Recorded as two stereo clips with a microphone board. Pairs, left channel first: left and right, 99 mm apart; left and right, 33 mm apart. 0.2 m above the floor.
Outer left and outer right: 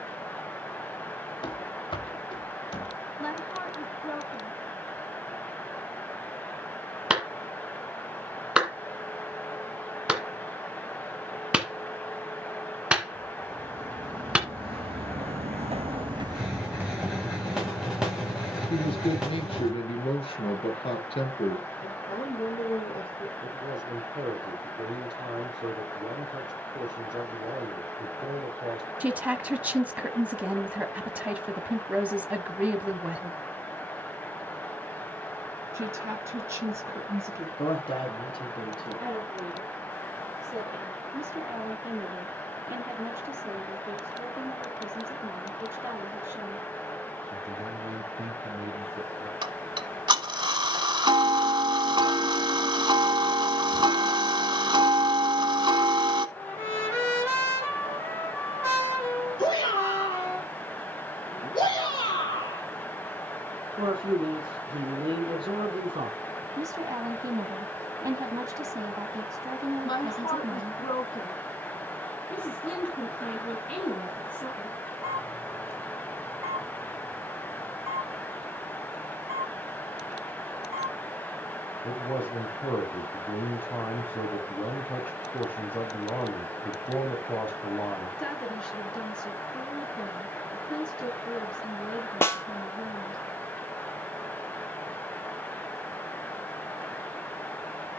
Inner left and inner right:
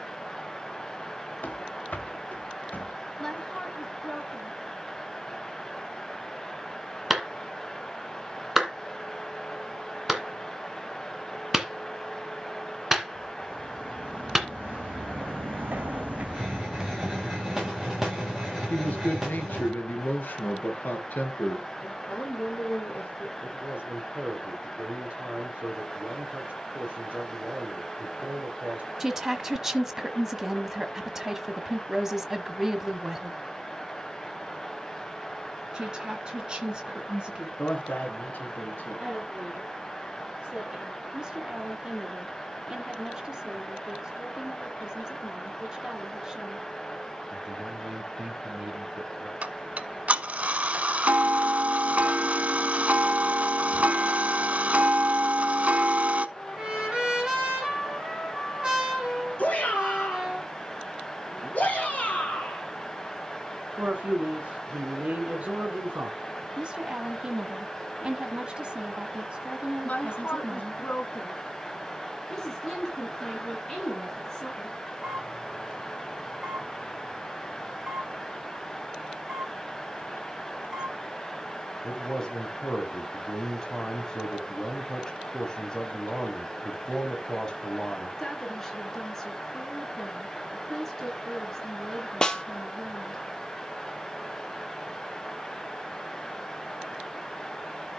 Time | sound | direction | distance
1.4 | running footsteps | 50° left (ahead or behind) | 0.9 m
3.2 | a woman speaking | 15° left (ahead or behind) | 1.0 m
7.1 | a clap | 10° right (ahead or behind) | 1.9 m
13.4 | footsteps | 45° right (ahead or behind) | 2.5 m
16.3 | a hiss | 5° right (ahead or behind) | 6 m
18.7 | a man speaking | 70° left (ahead or behind) | 3 m
21.8 | a woman speaking | 65° left (ahead or behind) | 3.5 m
23.4 | a man speaking | 50° right (ahead or behind) | 2.5 m
29.0 | a woman speaking | 15° right (ahead or behind) | 1.0 m
35.7 | a woman speaking | 30° right (ahead or behind) | 2.5 m
37.6 | a man speaking | 60° left (ahead or behind) | 3 m
39.0 | a woman speaking | 35° right (ahead or behind) | 6.5 m
41.1 | a woman speaking | 20° right (ahead or behind) | 3 m
47.3 | a man speaking | 30° right (ahead or behind) | 2.5 m
49.4 | ticking | 50° right (ahead or behind) | 0.7 m
56.4 | a trumpet | 25° right (ahead or behind) | 8 m
59.4 | a shout | 50° left (ahead or behind) | 3 m
63.8 | a man speaking | 50° right (ahead or behind) | 1.7 m
66.6 | a woman speaking | 35° right (ahead or behind) | 1.3 m
69.8 | a woman speaking | 50° left (ahead or behind) | 1.8 m
72.3 | a woman speaking | 10° left (ahead or behind) | 5.5 m
75.0 | a camera shutter | 30° right (ahead or behind) | 3 m
81.8 | a man speaking | 20° left (ahead or behind) | 1.7 m
88.2 | a woman speaking | 10° left (ahead or behind) | 2.5 m
92.2 | a snare drum | 25° left (ahead or behind) | 1.1 m